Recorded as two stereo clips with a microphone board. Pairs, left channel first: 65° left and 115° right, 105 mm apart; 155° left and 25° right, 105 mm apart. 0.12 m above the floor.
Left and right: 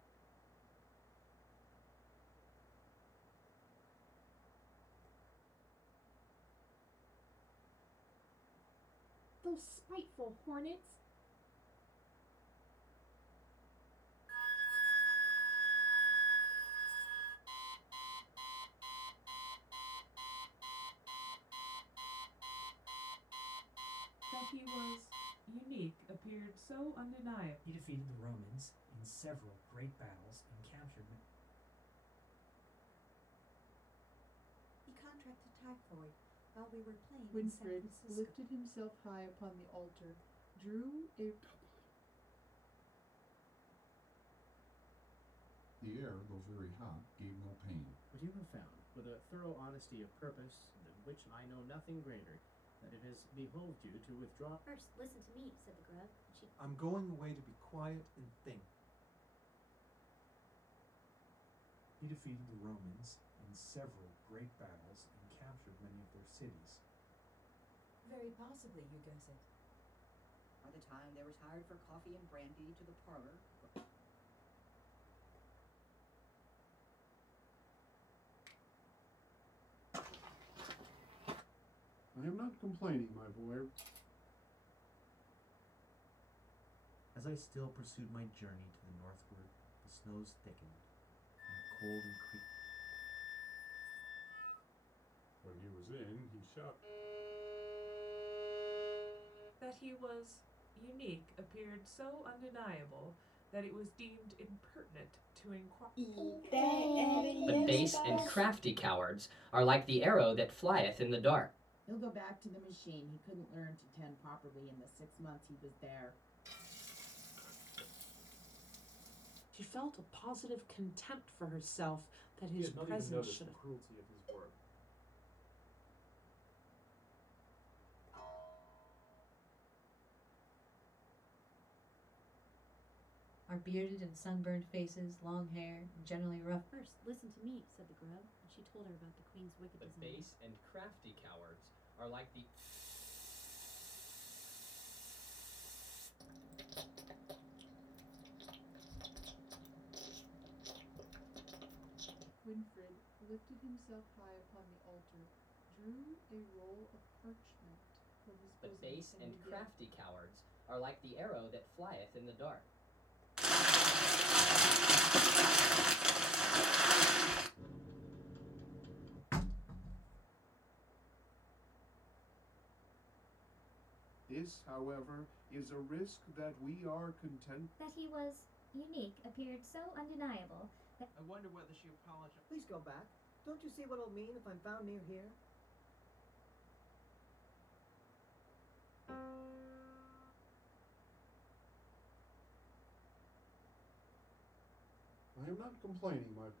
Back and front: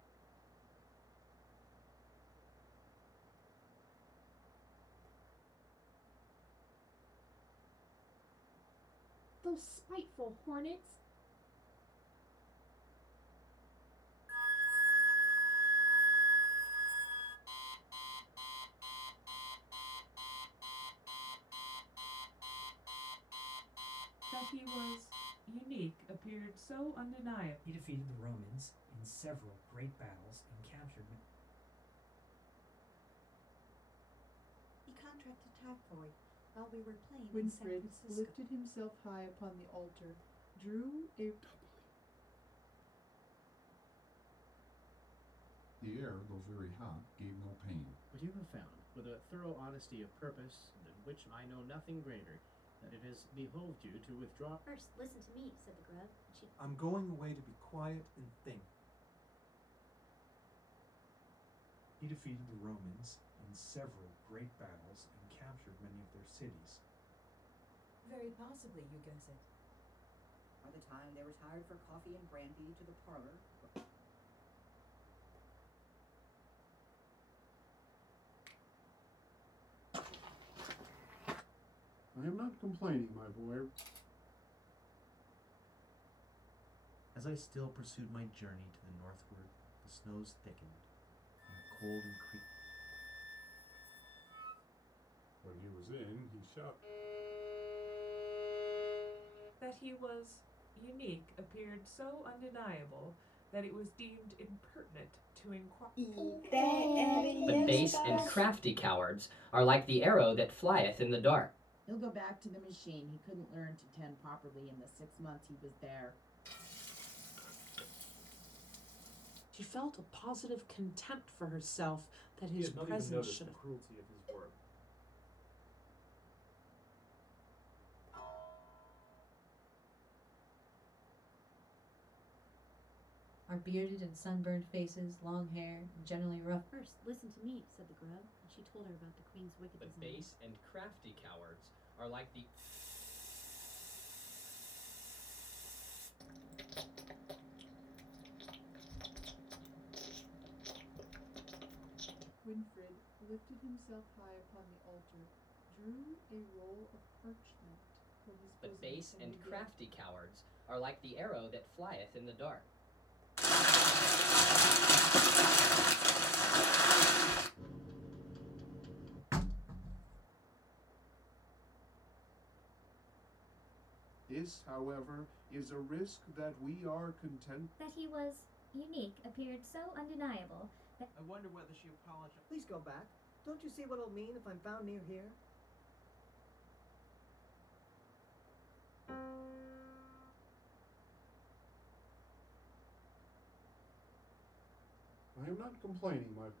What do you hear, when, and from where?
9.4 s a woman speaking: 90° right, 1.6 m
14.3 s a flute: 5° left, 0.5 m
17.5 s an alarm clock: 80° right, 1.5 m
24.3 s a woman speaking: 110° right, 1.2 m
27.6 s a man speaking: 75° right, 1.8 m
34.9 s a woman speaking: 95° right, 1.7 m
37.3 s a woman speaking: 165° right, 1.5 m
41.4 s whispering: 110° right, 1.1 m
45.8 s a man speaking: 130° right, 2.0 m
48.1 s a man speaking: 45° left, 1.2 m
54.7 s a woman speaking: 95° left, 1.2 m
56.6 s a man speaking: straight behind, 1.2 m
62.0 s a man speaking: 100° right, 1.5 m
68.0 s a woman speaking: 80° right, 1.9 m
70.6 s a man speaking: straight ahead, 1.3 m
73.8 s a snare drum: 60° left, 0.6 m
78.5 s a finger snap: 75° right, 1.0 m
79.9 s footsteps: 50° right, 1.0 m; by 81.4 s 105° right, 0.6 m
82.1 s a man speaking: 25° left, 1.1 m
83.8 s a camera shutter: 155° right, 1.2 m
87.2 s a man speaking: 75° left, 1.2 m
91.4 s a flute: 30° right, 1.1 m
95.4 s a man speaking: 15° left, 1.8 m
96.8 s a violin: 100° left, 1.2 m
99.6 s a woman speaking: 165° left, 1.1 m
106.0 s singing: 90° left, 0.6 m
107.5 s a man speaking: 155° left, 1.4 m
111.9 s a woman speaking: 50° left, 1.5 m
116.5 s frying: 150° right, 1.8 m
119.5 s a woman speaking: 100° left, 1.1 m
122.6 s a man speaking: 145° right, 1.4 m
124.3 s a cowbell: 25° left, 1.1 m
128.1 s a piano: 120° left, 0.9 m
133.5 s a woman speaking: 5° right, 1.7 m
136.7 s a woman speaking: 80° right, 1.1 m
139.8 s a man speaking: 125° right, 1.7 m
142.5 s a running tap: 70° right, 1.2 m
146.2 s chewing: 125° right, 0.7 m
152.4 s a woman speaking: 175° right, 1.7 m
158.6 s a man speaking: 110° right, 1.9 m
163.4 s crumpling: 175° left, 0.8 m
167.6 s a microwave: 80° left, 0.9 m
169.3 s knocking: 15° left, 1.2 m
174.3 s a man speaking: 40° left, 1.2 m
177.8 s a woman speaking: 30° left, 1.3 m
181.1 s a woman speaking: 170° right, 1.1 m
182.5 s a man speaking: 90° left, 1.1 m
189.1 s a piano: 135° left, 1.4 m
195.3 s a man speaking: 85° right, 1.6 m